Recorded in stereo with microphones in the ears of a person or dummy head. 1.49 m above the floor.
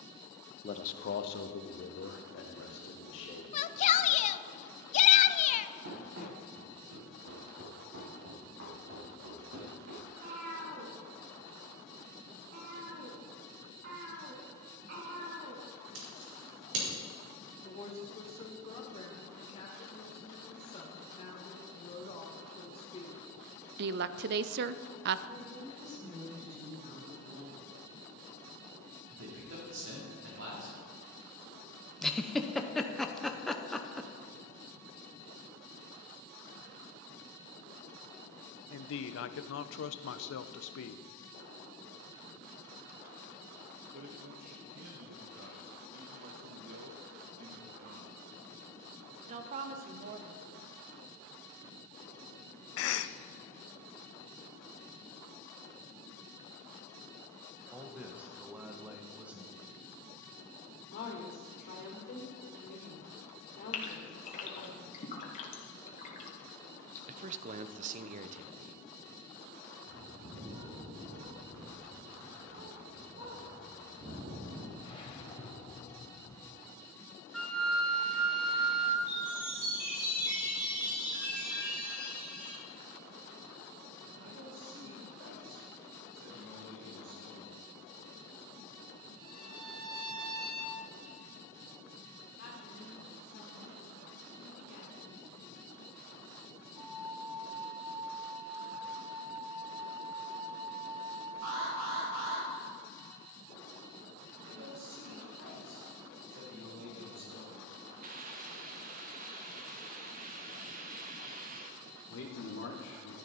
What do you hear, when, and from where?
0.6 s a man speaking: 40° left (ahead or behind), 0.8 m; by 3.4 s 75° left (ahead or behind), 3 m
3.5 s a shout: 50° left (ahead or behind), 0.6 m
5.8 s running footsteps: 65° right (ahead or behind), 4 m; by 10.0 s 60° right (ahead or behind), 4.5 m
10.1 s a cat meowing: 65° right (ahead or behind), 4 m
15.9 s scissors: 75° right (ahead or behind), 4 m
17.6 s a woman speaking: 30° left (ahead or behind), 1.9 m
23.8 s a woman speaking: 60° right (ahead or behind), 0.5 m
25.3 s a woman speaking: 40° right (ahead or behind), 4.5 m
29.1 s a man speaking: 85° right, 3.5 m
32.0 s a giggle: 5° left (ahead or behind), 0.8 m
38.7 s a man speaking: 80° left, 0.7 m
43.9 s a man speaking: 60° right (ahead or behind), 1.1 m
49.3 s a woman speaking: 45° right (ahead or behind), 1.0 m
52.8 s a cough: 75° left (ahead or behind), 0.6 m
57.7 s a man speaking: 10° right (ahead or behind), 1.1 m
60.9 s a woman speaking: 50° left (ahead or behind), 4 m
63.7 s a gasp: 50° left (ahead or behind), 2.0 m
67.1 s a man speaking: 40° right (ahead or behind), 0.6 m
69.9 s a bird: 40° right (ahead or behind), 5 m
74.8 s a whoosh: 35° left (ahead or behind), 2 m
77.3 s a flute: 10° left (ahead or behind), 1.2 m
79.1 s a chime: 55° right (ahead or behind), 5 m
84.2 s a man speaking: 80° right, 4.5 m
89.2 s a violin: 80° right, 4 m
92.4 s a woman speaking: 50° left (ahead or behind), 3 m
96.8 s a flute: 10° right (ahead or behind), 5 m
101.4 s an alarm: 85° right, 4.5 m
104.5 s a man speaking: 60° right (ahead or behind), 5 m
108.0 s a hiss: 45° right (ahead or behind), 0.7 m
112.1 s a man speaking: 85° left, 1.3 m